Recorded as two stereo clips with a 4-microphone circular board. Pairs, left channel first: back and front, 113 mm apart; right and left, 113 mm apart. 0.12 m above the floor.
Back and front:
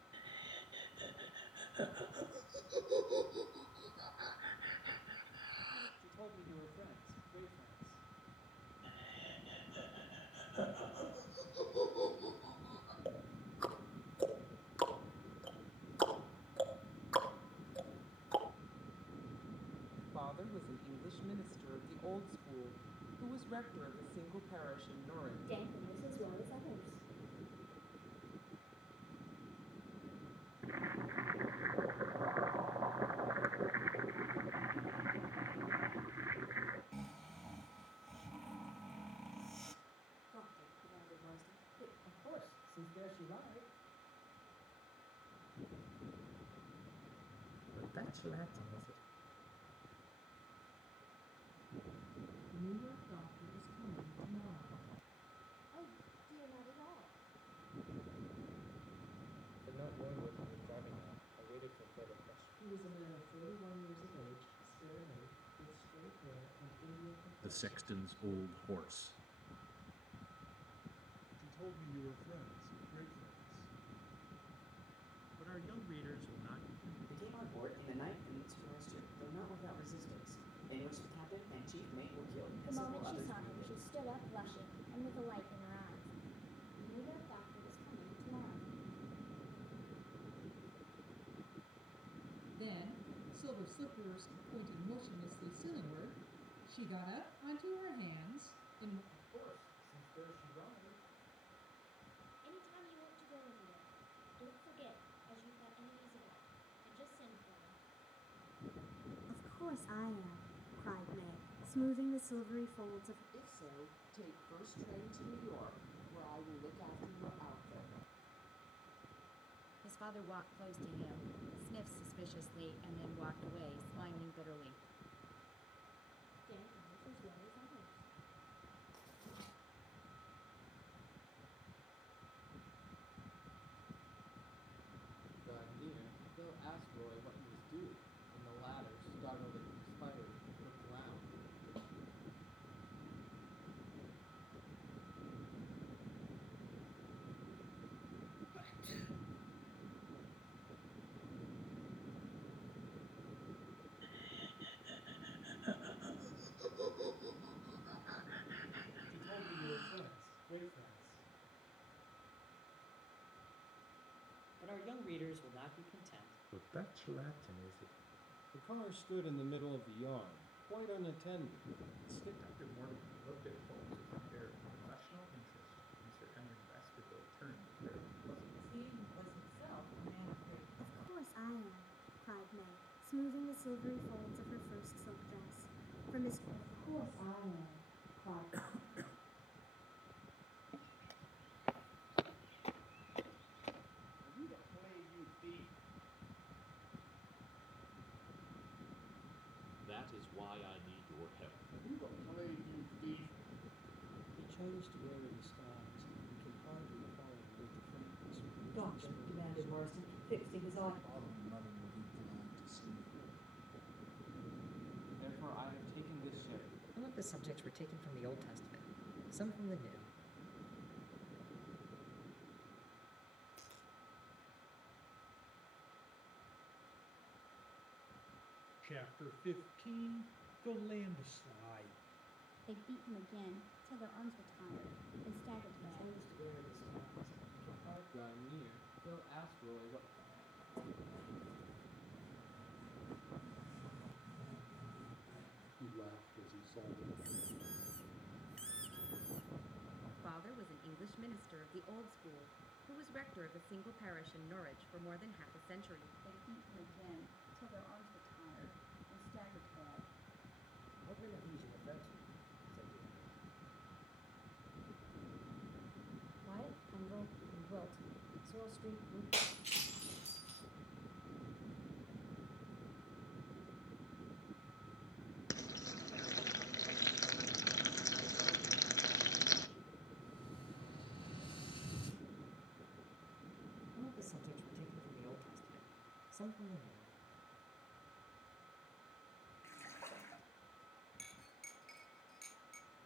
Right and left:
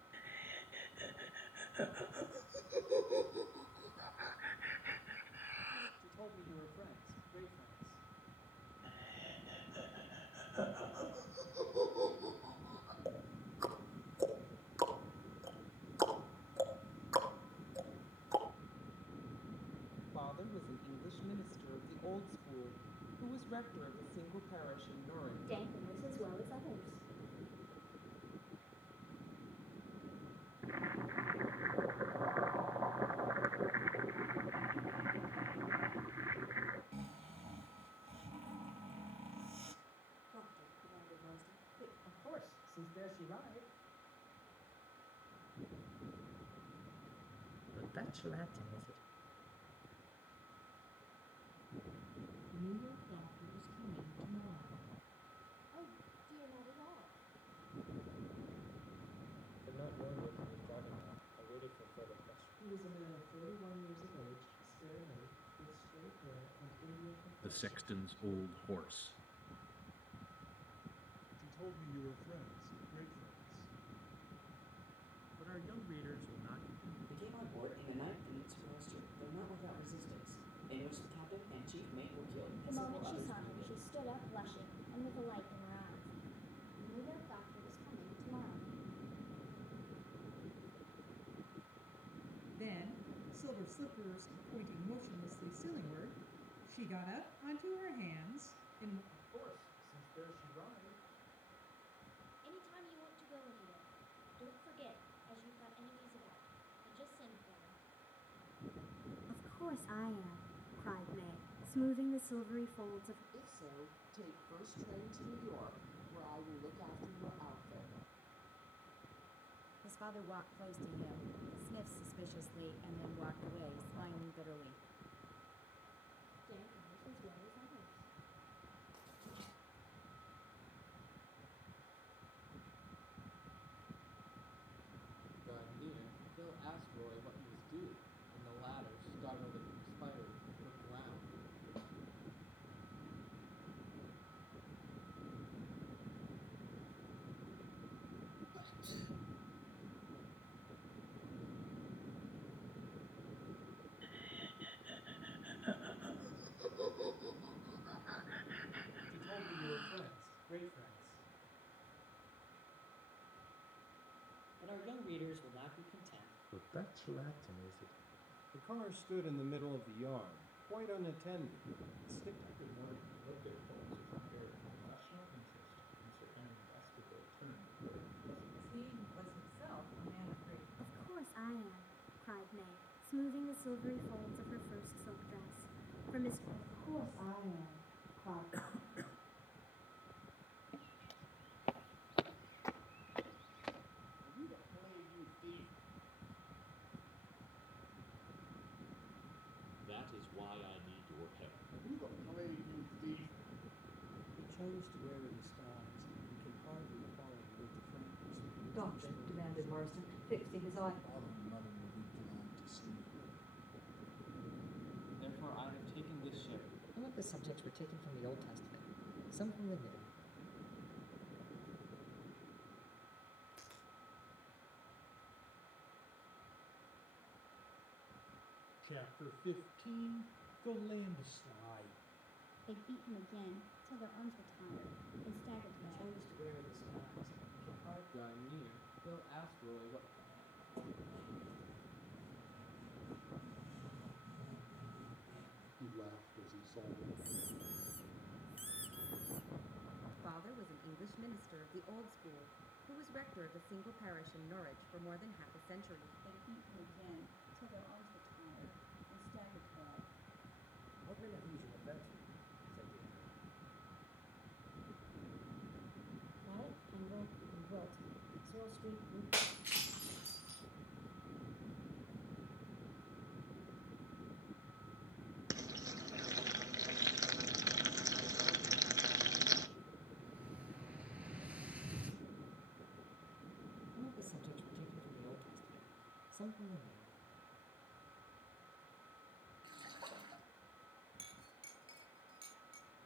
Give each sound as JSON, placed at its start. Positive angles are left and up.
{"t": 0.1, "sound": "laughter", "azimuth_deg": 25, "distance_m": 1.5}
{"t": 6.0, "sound": "a man speaking", "azimuth_deg": -135, "distance_m": 5.5}
{"t": 8.8, "sound": "laughter", "azimuth_deg": 155, "distance_m": 5.5}
{"t": 13.1, "sound": "ticking", "azimuth_deg": 110, "distance_m": 1.6}
{"t": 20.0, "sound": "a woman speaking", "azimuth_deg": -85, "distance_m": 3.5}
{"t": 25.5, "sound": "a woman speaking", "azimuth_deg": -175, "distance_m": 7.5}
{"t": 30.6, "sound": "boiling", "azimuth_deg": 50, "distance_m": 0.9}
{"t": 36.9, "sound": "snoring", "azimuth_deg": 95, "distance_m": 1.1}
{"t": 40.3, "sound": "a woman speaking", "azimuth_deg": 125, "distance_m": 6.0}
{"t": 42.0, "sound": "a man speaking", "azimuth_deg": -150, "distance_m": 5.5}
{"t": 47.8, "sound": "a man speaking", "azimuth_deg": 170, "distance_m": 1.3}
{"t": 52.5, "sound": "a woman speaking", "azimuth_deg": 70, "distance_m": 3.0}
{"t": 55.7, "sound": "a woman speaking", "azimuth_deg": 125, "distance_m": 4.0}
{"t": 59.7, "sound": "a man speaking", "azimuth_deg": -55, "distance_m": 2.5}
{"t": 62.6, "sound": "a woman speaking", "azimuth_deg": -140, "distance_m": 4.5}
{"t": 67.4, "sound": "a man speaking", "azimuth_deg": -35, "distance_m": 1.2}
{"t": 71.4, "sound": "a man speaking", "azimuth_deg": -135, "distance_m": 1.5}
{"t": 75.4, "sound": "a man speaking", "azimuth_deg": 105, "distance_m": 1.1}
{"t": 77.1, "sound": "a man speaking", "azimuth_deg": 125, "distance_m": 7.0}
{"t": 82.7, "sound": "a woman speaking", "azimuth_deg": -110, "distance_m": 3.5}
{"t": 86.8, "sound": "a woman speaking", "azimuth_deg": 155, "distance_m": 6.5}
{"t": 92.6, "sound": "a woman speaking", "azimuth_deg": 30, "distance_m": 1.9}
{"t": 99.1, "sound": "a man speaking", "azimuth_deg": 175, "distance_m": 6.5}
{"t": 102.4, "sound": "a woman speaking", "azimuth_deg": -175, "distance_m": 4.0}
{"t": 109.3, "sound": "a woman speaking", "azimuth_deg": -145, "distance_m": 1.2}
{"t": 113.3, "sound": "a woman speaking", "azimuth_deg": 135, "distance_m": 4.5}
{"t": 119.8, "sound": "a woman speaking", "azimuth_deg": 105, "distance_m": 1.1}
{"t": 126.5, "sound": "a woman speaking", "azimuth_deg": 140, "distance_m": 3.5}
{"t": 128.9, "sound": "writing", "azimuth_deg": 130, "distance_m": 8.0}
{"t": 135.4, "sound": "a man speaking", "azimuth_deg": 135, "distance_m": 4.0}
{"t": 141.8, "sound": "a snare drum", "azimuth_deg": -40, "distance_m": 0.6}
{"t": 148.5, "sound": "a sneeze", "azimuth_deg": 105, "distance_m": 2.0}
{"t": 154.0, "sound": "laughter", "azimuth_deg": 30, "distance_m": 1.2}
{"t": 159.1, "sound": "a man speaking", "azimuth_deg": -160, "distance_m": 8.0}
{"t": 164.6, "sound": "a man speaking", "azimuth_deg": 90, "distance_m": 3.0}
{"t": 166.5, "sound": "a man speaking", "azimuth_deg": -80, "distance_m": 1.2}
{"t": 168.5, "sound": "a man speaking", "azimuth_deg": 155, "distance_m": 2.0}
{"t": 172.4, "sound": "a man speaking", "azimuth_deg": 85, "distance_m": 6.0}
{"t": 178.5, "sound": "a woman speaking", "azimuth_deg": 160, "distance_m": 8.5}
{"t": 180.8, "sound": "a woman speaking", "azimuth_deg": -150, "distance_m": 1.3}
{"t": 186.5, "sound": "a woman speaking", "azimuth_deg": 175, "distance_m": 5.0}
{"t": 188.5, "sound": "a cough", "azimuth_deg": -45, "distance_m": 1.1}
{"t": 190.7, "sound": "footsteps", "azimuth_deg": -60, "distance_m": 1.3}
{"t": 194.2, "sound": "a man speaking", "azimuth_deg": 100, "distance_m": 3.0}
{"t": 199.8, "sound": "a man speaking", "azimuth_deg": 85, "distance_m": 3.0}
{"t": 201.7, "sound": "a man speaking", "azimuth_deg": 145, "distance_m": 5.0}
{"t": 204.4, "sound": "a man speaking", "azimuth_deg": -155, "distance_m": 3.0}
{"t": 208.7, "sound": "a woman speaking", "azimuth_deg": -170, "distance_m": 9.5}
{"t": 211.0, "sound": "a man speaking", "azimuth_deg": -65, "distance_m": 3.5}
{"t": 215.2, "sound": "a man speaking", "azimuth_deg": -65, "distance_m": 4.0}
{"t": 217.0, "sound": "a man speaking", "azimuth_deg": -90, "distance_m": 1.9}
{"t": 223.6, "sound": "a finger snap", "azimuth_deg": 175, "distance_m": 8.5}
{"t": 228.8, "sound": "a man speaking", "azimuth_deg": -105, "distance_m": 2.0}
{"t": 232.7, "sound": "a woman speaking", "azimuth_deg": -95, "distance_m": 3.5}
{"t": 235.8, "sound": "a man speaking", "azimuth_deg": -175, "distance_m": 7.0}
{"t": 238.1, "sound": "a man speaking", "azimuth_deg": -135, "distance_m": 3.0}
{"t": 240.2, "sound": "cutlery clinking", "azimuth_deg": 115, "distance_m": 4.5}
{"t": 245.8, "sound": "a man speaking", "azimuth_deg": 135, "distance_m": 4.0}
{"t": 247.2, "sound": "a squeak", "azimuth_deg": -100, "distance_m": 1.5}
{"t": 250.1, "sound": "a woman speaking", "azimuth_deg": 80, "distance_m": 1.2}
{"t": 256.2, "sound": "a woman speaking", "azimuth_deg": 105, "distance_m": 4.5}
{"t": 261.1, "sound": "a man speaking", "azimuth_deg": 145, "distance_m": 2.0}
{"t": 265.0, "sound": "a splash", "azimuth_deg": 100, "distance_m": 9.0}
{"t": 266.5, "sound": "a woman speaking", "azimuth_deg": 85, "distance_m": 4.0}
{"t": 269.3, "sound": "breaking glass", "azimuth_deg": 165, "distance_m": 7.0}
{"t": 275.5, "sound": "frying", "azimuth_deg": 135, "distance_m": 0.6}
{"t": 279.9, "sound": "an explosion", "azimuth_deg": 165, "distance_m": 1.9}
{"t": 284.0, "sound": "a man speaking", "azimuth_deg": 65, "distance_m": 2.5}
{"t": 289.6, "sound": "a splash", "azimuth_deg": 120, "distance_m": 0.9}
{"t": 291.2, "sound": "a clink", "azimuth_deg": 95, "distance_m": 1.0}